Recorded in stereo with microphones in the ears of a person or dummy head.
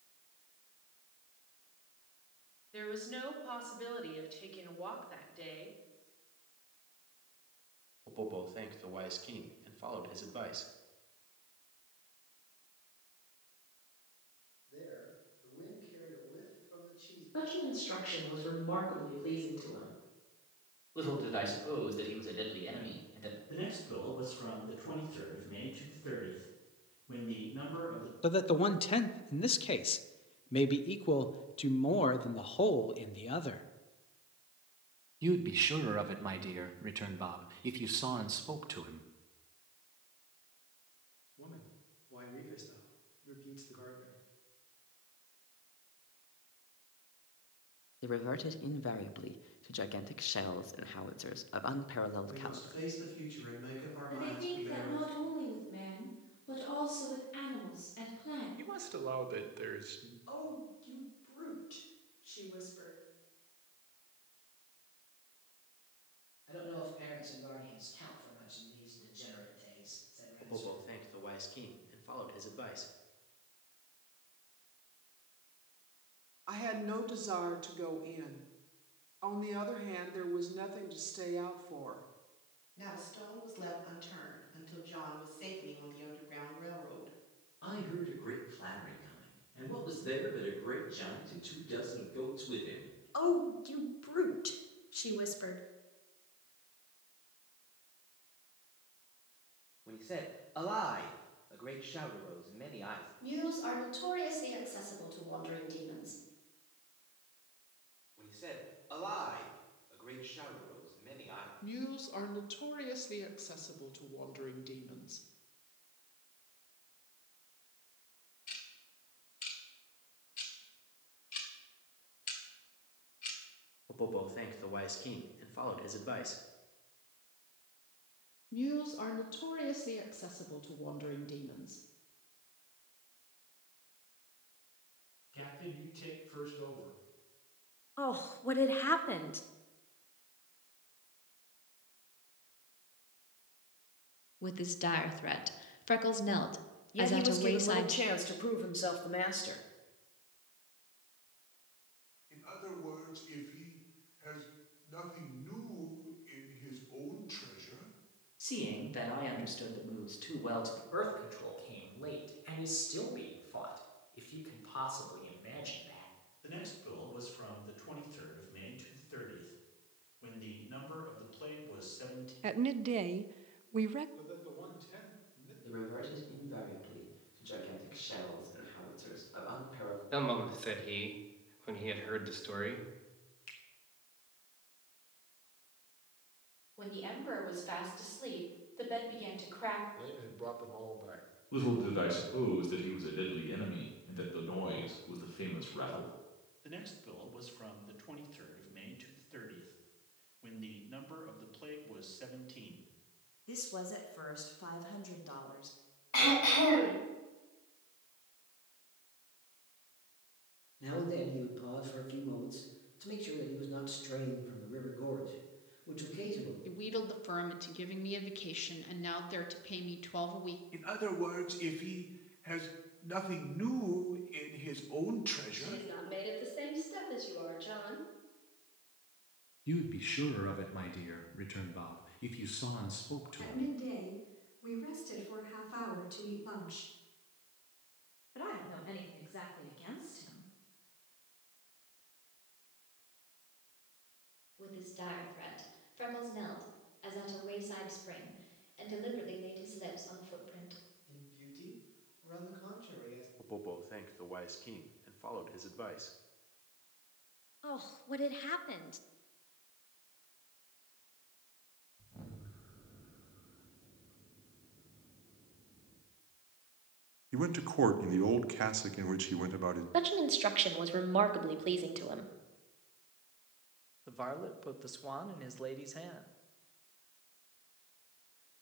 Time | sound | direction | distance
2.7 | a woman speaking | 5° left (ahead or behind) | 3.5 m
8.1 | a man speaking | 35° right (ahead or behind) | 1.8 m
14.7 | a man speaking | 85° left | 5.5 m
17.3 | a woman speaking | 85° left | 3 m
20.9 | a man speaking | 15° left (ahead or behind) | 3.5 m
23.5 | a man speaking | 75° left (ahead or behind) | 4 m
28.2 | a man speaking | 35° left (ahead or behind) | 0.6 m
35.2 | a man speaking | 20° right (ahead or behind) | 0.8 m
41.4 | a man speaking | 80° left | 3 m
48.0 | a man speaking | 75° left (ahead or behind) | 0.7 m
52.3 | a man speaking | 85° left | 5 m
54.1 | a woman speaking | 60° left (ahead or behind) | 3.5 m
58.6 | a man speaking | 50° right (ahead or behind) | 1.2 m
60.3 | a woman speaking | 75° left (ahead or behind) | 3.5 m
66.5 | a man speaking | 70° left (ahead or behind) | 4 m
70.4 | a man speaking | 65° left (ahead or behind) | 1.8 m
76.5 | a woman speaking | 20° right (ahead or behind) | 1.2 m
82.8 | a woman speaking | 50° left (ahead or behind) | 7 m
87.6 | a man speaking | 70° left (ahead or behind) | 5 m
93.1 | a woman speaking | 85° left | 1.5 m
99.9 | a man speaking | 10° left (ahead or behind) | 1.2 m
103.2 | a woman speaking | 65° left (ahead or behind) | 6 m
108.2 | a man speaking | 15° left (ahead or behind) | 5 m
111.6 | a woman speaking | 60° left (ahead or behind) | 1.6 m
118.5 | ticking | 45° left (ahead or behind) | 1.4 m
123.9 | a man speaking | 50° left (ahead or behind) | 1.3 m
128.5 | a woman speaking | 50° left (ahead or behind) | 0.9 m
135.3 | a man speaking | 85° left | 6.5 m
138.0 | a woman speaking | 15° left (ahead or behind) | 0.8 m
144.4 | a woman speaking | 50° left (ahead or behind) | 0.9 m
146.9 | a woman speaking | 35° left (ahead or behind) | 1.1 m
152.3 | a man speaking | 20° left (ahead or behind) | 4 m
158.4 | a man speaking | 50° left (ahead or behind) | 3 m
160.9 | a man speaking | 70° left (ahead or behind) | 3.5 m
166.4 | a man speaking | 80° left | 4 m
172.4 | a woman speaking | 40° right (ahead or behind) | 0.6 m
174.2 | a man speaking | 40° left (ahead or behind) | 4.5 m
175.6 | a man speaking | 80° left | 5 m
180.1 | a man speaking | 10° left (ahead or behind) | 2.0 m
183.5 | a finger snap | 45° left (ahead or behind) | 1.0 m
186.8 | a woman speaking | 20° left (ahead or behind) | 4.5 m
190.0 | a man speaking | 5° right (ahead or behind) | 3.5 m
191.5 | a man speaking | 85° left | 1.6 m
196.6 | a man speaking | 5° left (ahead or behind) | 2.5 m
203.5 | a woman speaking | 75° left (ahead or behind) | 1.4 m
206.1 | throat clearing | 80° left | 4 m
210.8 | a man speaking | 70° left (ahead or behind) | 3.5 m
216.7 | a woman speaking | 40° left (ahead or behind) | 1.1 m
220.7 | a man speaking | 10° left (ahead or behind) | 1.8 m
225.5 | a woman speaking | 30° left (ahead or behind) | 5.5 m
229.7 | a man speaking | 55° left (ahead or behind) | 0.8 m
233.4 | a woman speaking | 90° left | 4 m
238.3 | a woman speaking | 65° left (ahead or behind) | 1.4 m
244.6 | a woman speaking | 40° left (ahead or behind) | 5.5 m
251.1 | a man speaking | 65° left (ahead or behind) | 4.5 m
253.4 | a man speaking | 15° left (ahead or behind) | 0.9 m
257.6 | a woman speaking | 50° left (ahead or behind) | 0.8 m
262.0 | an explosion | 15° left (ahead or behind) | 2.5 m
267.3 | a man speaking | 60° right (ahead or behind) | 0.8 m
269.9 | a woman speaking | 40° right (ahead or behind) | 1.1 m
274.1 | a man speaking | centre (ahead or behind) | 0.9 m